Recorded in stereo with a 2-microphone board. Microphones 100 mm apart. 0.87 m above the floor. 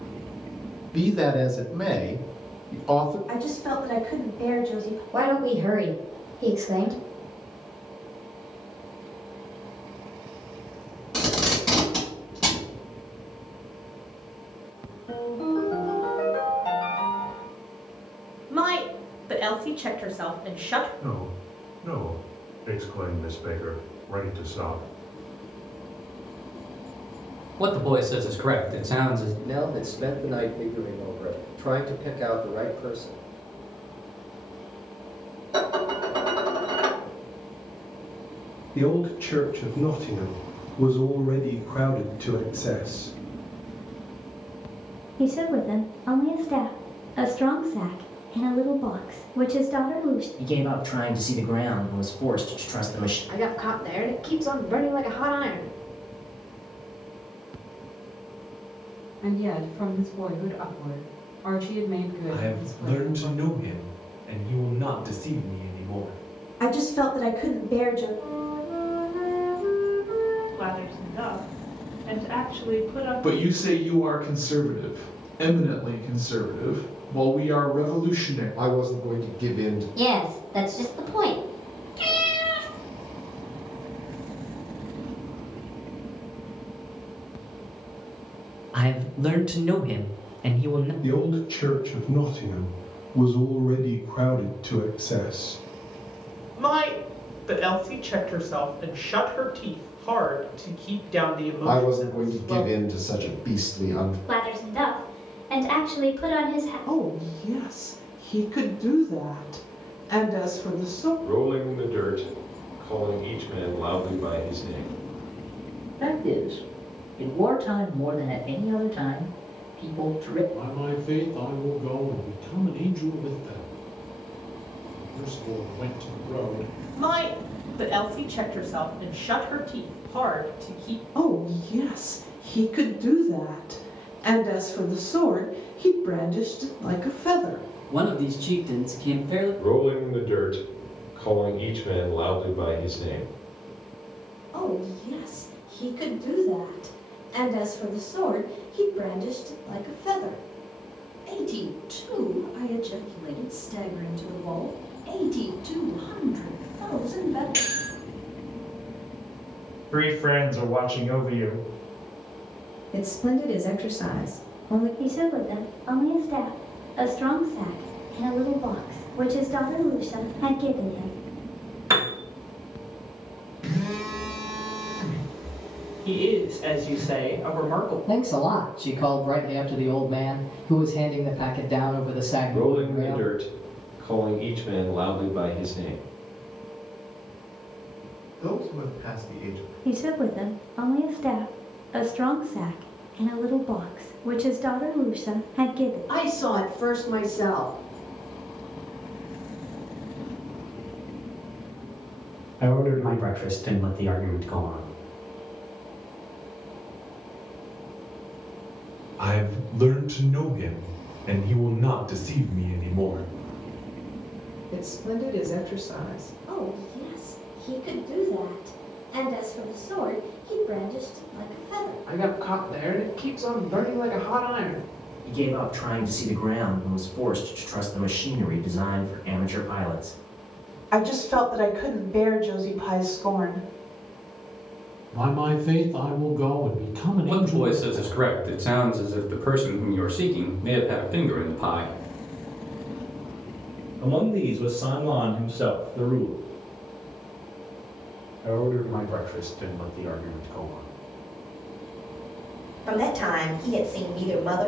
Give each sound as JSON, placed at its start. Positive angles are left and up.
{"t": 0.9, "sound": "a man speaking", "side_deg": -5, "distance_m": 0.6}
{"t": 3.3, "sound": "a woman speaking", "side_deg": 10, "distance_m": 1.0}
{"t": 5.1, "sound": "a woman speaking", "side_deg": -35, "distance_m": 0.9}
{"t": 11.1, "sound": "tape being pulled", "side_deg": 5, "distance_m": 1.8}
{"t": 15.1, "sound": "a ringtone", "side_deg": 50, "distance_m": 0.8}
{"t": 18.5, "sound": "a woman speaking", "side_deg": -10, "distance_m": 0.6}
{"t": 21.0, "sound": "a man speaking", "side_deg": -35, "distance_m": 1.6}
{"t": 27.6, "sound": "a man speaking", "side_deg": -40, "distance_m": 0.7}
{"t": 29.4, "sound": "a man speaking", "side_deg": -45, "distance_m": 1.3}
{"t": 35.5, "sound": "dishes clattering", "side_deg": -45, "distance_m": 0.8}
{"t": 38.8, "sound": "a man speaking", "side_deg": 20, "distance_m": 0.5}
{"t": 45.2, "sound": "a woman speaking", "side_deg": -5, "distance_m": 0.5}
{"t": 50.4, "sound": "a man speaking", "side_deg": 50, "distance_m": 0.9}
{"t": 53.3, "sound": "a woman speaking", "side_deg": 5, "distance_m": 1.8}
{"t": 59.2, "sound": "a woman speaking", "side_deg": 40, "distance_m": 1.1}
{"t": 62.3, "sound": "a man speaking", "side_deg": -25, "distance_m": 1.1}
{"t": 66.6, "sound": "a woman speaking", "side_deg": 25, "distance_m": 0.8}
{"t": 68.2, "sound": "a flute", "side_deg": -10, "distance_m": 1.0}
{"t": 70.6, "sound": "a woman speaking", "side_deg": -20, "distance_m": 1.6}
{"t": 73.2, "sound": "a man speaking", "side_deg": 20, "distance_m": 1.0}
{"t": 78.6, "sound": "a man speaking", "side_deg": -45, "distance_m": 0.6}
{"t": 80.0, "sound": "a woman speaking", "side_deg": -40, "distance_m": 1.2}
{"t": 82.0, "sound": "a cat meowing", "side_deg": 60, "distance_m": 0.7}
{"t": 88.7, "sound": "a man speaking", "side_deg": -10, "distance_m": 0.5}
{"t": 91.0, "sound": "a man speaking", "side_deg": 55, "distance_m": 0.9}
{"t": 96.6, "sound": "a woman speaking", "side_deg": -5, "distance_m": 0.8}
{"t": 101.7, "sound": "a man speaking", "side_deg": 25, "distance_m": 0.9}
{"t": 104.3, "sound": "a woman speaking", "side_deg": 5, "distance_m": 1.3}
{"t": 106.9, "sound": "a woman speaking", "side_deg": 35, "distance_m": 0.5}
{"t": 111.2, "sound": "a man speaking", "side_deg": -5, "distance_m": 1.4}
{"t": 116.0, "sound": "a man speaking", "side_deg": 0, "distance_m": 1.4}
{"t": 120.5, "sound": "a man speaking", "side_deg": 10, "distance_m": 0.8}
{"t": 127.0, "sound": "a woman speaking", "side_deg": -25, "distance_m": 1.0}
{"t": 131.2, "sound": "a woman speaking", "side_deg": 15, "distance_m": 0.7}
{"t": 137.9, "sound": "a man speaking", "side_deg": -45, "distance_m": 1.7}
{"t": 139.6, "sound": "a man speaking", "side_deg": 60, "distance_m": 0.8}
{"t": 144.5, "sound": "a woman speaking", "side_deg": 45, "distance_m": 1.1}
{"t": 151.3, "sound": "a woman speaking", "side_deg": 0, "distance_m": 1.8}
{"t": 157.5, "sound": "a bell", "side_deg": -25, "distance_m": 1.3}
{"t": 159.9, "sound": "a man speaking", "side_deg": 15, "distance_m": 1.1}
{"t": 162.9, "sound": "a woman speaking", "side_deg": 25, "distance_m": 0.6}
{"t": 165.0, "sound": "a woman speaking", "side_deg": -10, "distance_m": 1.6}
{"t": 171.9, "sound": "a piano", "side_deg": -30, "distance_m": 0.6}
{"t": 173.6, "sound": "a phone buzzing", "side_deg": -5, "distance_m": 0.7}
{"t": 176.1, "sound": "a woman speaking", "side_deg": -10, "distance_m": 1.5}
{"t": 178.1, "sound": "a man speaking", "side_deg": 60, "distance_m": 1.3}
{"t": 182.5, "sound": "a man speaking", "side_deg": -10, "distance_m": 1.0}
{"t": 188.4, "sound": "a man speaking", "side_deg": -25, "distance_m": 1.5}
{"t": 189.8, "sound": "a woman speaking", "side_deg": -10, "distance_m": 0.6}
{"t": 196.1, "sound": "a woman speaking", "side_deg": 40, "distance_m": 0.9}
{"t": 202.6, "sound": "a man speaking", "side_deg": 15, "distance_m": 1.2}
{"t": 209.2, "sound": "a man speaking", "side_deg": -30, "distance_m": 0.8}
{"t": 214.7, "sound": "a woman speaking", "side_deg": -35, "distance_m": 1.2}
{"t": 216.5, "sound": "a woman speaking", "side_deg": -50, "distance_m": 1.0}
{"t": 222.1, "sound": "a woman speaking", "side_deg": -30, "distance_m": 1.4}
{"t": 225.2, "sound": "a man speaking", "side_deg": -20, "distance_m": 1.4}
{"t": 230.9, "sound": "a woman speaking", "side_deg": 0, "distance_m": 1.7}
{"t": 235.1, "sound": "a man speaking", "side_deg": -15, "distance_m": 1.0}
{"t": 237.3, "sound": "a man speaking", "side_deg": -20, "distance_m": 0.8}
{"t": 244.0, "sound": "a man speaking", "side_deg": -25, "distance_m": 0.8}
{"t": 248.4, "sound": "a man speaking", "side_deg": -35, "distance_m": 1.6}
{"t": 252.9, "sound": "a woman speaking", "side_deg": -5, "distance_m": 1.5}